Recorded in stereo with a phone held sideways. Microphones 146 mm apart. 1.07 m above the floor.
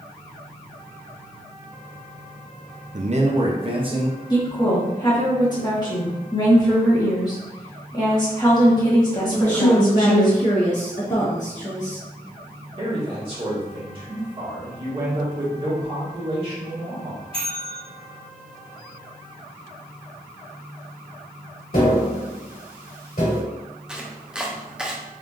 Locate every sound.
2.9 s a man speaking: 55° right (ahead or behind), 0.5 m; by 4.2 s 35° right (ahead or behind), 1.4 m
4.3 s a woman speaking: 25° left (ahead or behind), 1.5 m
9.3 s a woman speaking: 55° left (ahead or behind), 1.5 m
12.8 s a man speaking: 35° right (ahead or behind), 1.8 m
17.3 s a bell: 35° right (ahead or behind), 1.3 m
21.7 s tapping: 70° left (ahead or behind), 1.8 m
23.9 s chopping: 5° right (ahead or behind), 0.6 m